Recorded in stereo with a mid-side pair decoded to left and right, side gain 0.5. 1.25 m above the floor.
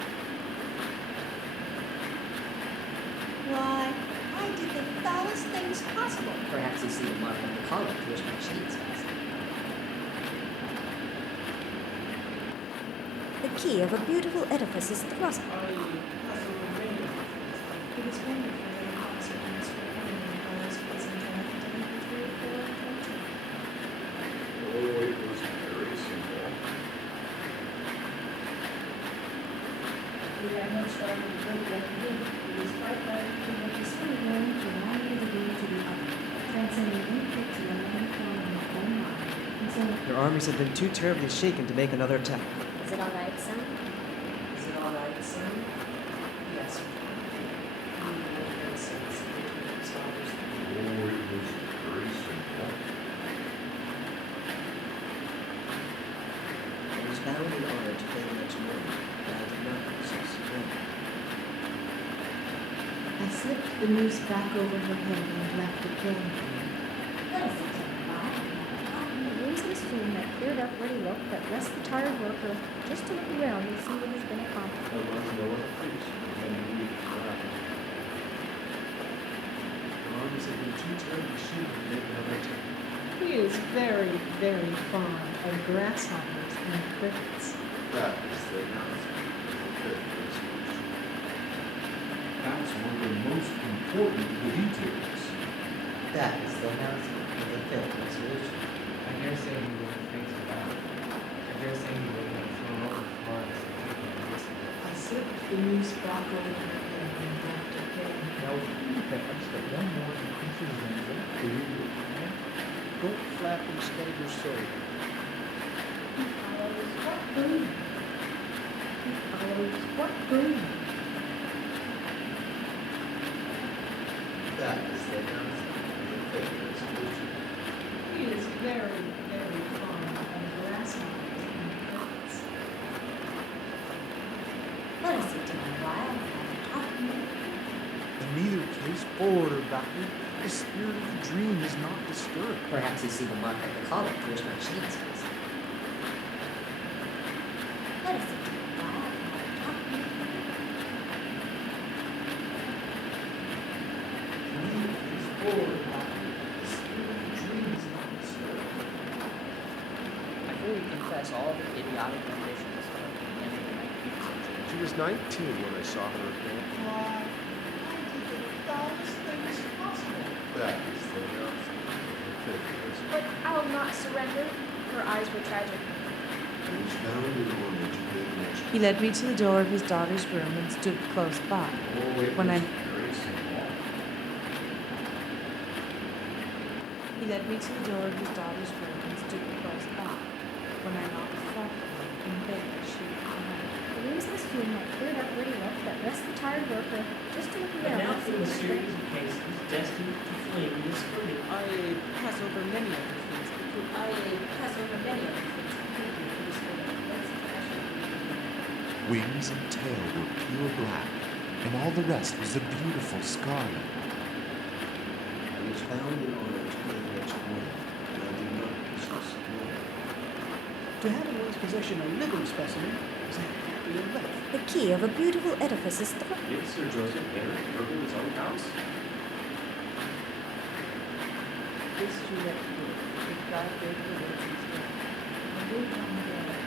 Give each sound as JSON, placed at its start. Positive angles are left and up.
{"t": 3.5, "sound": "a woman speaking", "azimuth_deg": -35, "distance_m": 1.5}
{"t": 6.5, "sound": "a man speaking", "azimuth_deg": -35, "distance_m": 1.4}
{"t": 13.4, "sound": "a woman speaking", "azimuth_deg": 60, "distance_m": 0.5}
{"t": 15.5, "sound": "a woman speaking", "azimuth_deg": 30, "distance_m": 2.5}
{"t": 18.0, "sound": "a woman speaking", "azimuth_deg": 0, "distance_m": 2.5}
{"t": 24.4, "sound": "a man speaking", "azimuth_deg": 20, "distance_m": 4.0}
{"t": 30.2, "sound": "a woman speaking", "azimuth_deg": 30, "distance_m": 3.5}
{"t": 33.8, "sound": "a woman speaking", "azimuth_deg": -70, "distance_m": 1.5}
{"t": 40.1, "sound": "a man speaking", "azimuth_deg": 70, "distance_m": 0.6}
{"t": 42.8, "sound": "a woman speaking", "azimuth_deg": 20, "distance_m": 1.4}
{"t": 44.5, "sound": "a woman speaking", "azimuth_deg": 55, "distance_m": 3.0}
{"t": 50.4, "sound": "a man speaking", "azimuth_deg": 0, "distance_m": 3.5}
{"t": 56.9, "sound": "a man speaking", "azimuth_deg": 45, "distance_m": 1.4}
{"t": 63.2, "sound": "a woman speaking", "azimuth_deg": -30, "distance_m": 1.4}
{"t": 67.3, "sound": "a woman speaking", "azimuth_deg": 55, "distance_m": 3.0}
{"t": 69.3, "sound": "a woman speaking", "azimuth_deg": -25, "distance_m": 1.0}
{"t": 74.9, "sound": "a man speaking", "azimuth_deg": 20, "distance_m": 1.7}
{"t": 80.0, "sound": "a man speaking", "azimuth_deg": -50, "distance_m": 1.3}
{"t": 83.2, "sound": "a woman speaking", "azimuth_deg": 65, "distance_m": 1.1}
{"t": 87.9, "sound": "a man speaking", "azimuth_deg": 15, "distance_m": 3.0}
{"t": 92.4, "sound": "a man speaking", "azimuth_deg": 15, "distance_m": 5.0}
{"t": 96.1, "sound": "a man speaking", "azimuth_deg": -65, "distance_m": 1.2}
{"t": 99.0, "sound": "a man speaking", "azimuth_deg": 55, "distance_m": 3.5}
{"t": 104.8, "sound": "a woman speaking", "azimuth_deg": 40, "distance_m": 4.0}
{"t": 108.4, "sound": "a man speaking", "azimuth_deg": 20, "distance_m": 1.1}
{"t": 113.0, "sound": "a man speaking", "azimuth_deg": -25, "distance_m": 0.7}
{"t": 116.2, "sound": "a woman speaking", "azimuth_deg": 70, "distance_m": 1.6}
{"t": 119.0, "sound": "a woman speaking", "azimuth_deg": -55, "distance_m": 1.0}
{"t": 124.6, "sound": "a man speaking", "azimuth_deg": 20, "distance_m": 4.0}
{"t": 128.1, "sound": "a woman speaking", "azimuth_deg": 70, "distance_m": 2.5}
{"t": 135.0, "sound": "a woman speaking", "azimuth_deg": 30, "distance_m": 2.0}
{"t": 138.2, "sound": "a man speaking", "azimuth_deg": -15, "distance_m": 0.6}
{"t": 142.7, "sound": "a man speaking", "azimuth_deg": 20, "distance_m": 1.7}
{"t": 148.0, "sound": "a woman speaking", "azimuth_deg": 25, "distance_m": 1.8}
{"t": 154.4, "sound": "a man speaking", "azimuth_deg": 35, "distance_m": 4.5}
{"t": 160.5, "sound": "a man speaking", "azimuth_deg": 30, "distance_m": 1.0}
{"t": 164.7, "sound": "a man speaking", "azimuth_deg": 40, "distance_m": 0.5}
{"t": 166.7, "sound": "a woman speaking", "azimuth_deg": 15, "distance_m": 5.0}
{"t": 170.5, "sound": "a man speaking", "azimuth_deg": 30, "distance_m": 1.5}
{"t": 173.1, "sound": "a woman speaking", "azimuth_deg": -5, "distance_m": 1.4}
{"t": 176.6, "sound": "a man speaking", "azimuth_deg": 10, "distance_m": 3.5}
{"t": 178.7, "sound": "a woman speaking", "azimuth_deg": -15, "distance_m": 0.6}
{"t": 181.7, "sound": "a man speaking", "azimuth_deg": 65, "distance_m": 2.5}
{"t": 187.2, "sound": "a woman speaking", "azimuth_deg": 15, "distance_m": 1.0}
{"t": 193.9, "sound": "a woman speaking", "azimuth_deg": -20, "distance_m": 1.3}
{"t": 197.8, "sound": "a man speaking", "azimuth_deg": 20, "distance_m": 5.0}
{"t": 201.5, "sound": "a woman speaking", "azimuth_deg": 50, "distance_m": 0.6}
{"t": 203.9, "sound": "a woman speaking", "azimuth_deg": 25, "distance_m": 2.5}
{"t": 209.1, "sound": "a man speaking", "azimuth_deg": -15, "distance_m": 0.5}
{"t": 215.5, "sound": "a man speaking", "azimuth_deg": 15, "distance_m": 2.0}
{"t": 221.0, "sound": "a man speaking", "azimuth_deg": -50, "distance_m": 1.0}
{"t": 224.5, "sound": "a woman speaking", "azimuth_deg": -40, "distance_m": 0.6}
{"t": 226.4, "sound": "a man speaking", "azimuth_deg": -5, "distance_m": 2.5}
{"t": 232.0, "sound": "a woman speaking", "azimuth_deg": -60, "distance_m": 0.9}
{"t": 235.5, "sound": "a woman speaking", "azimuth_deg": 10, "distance_m": 2.0}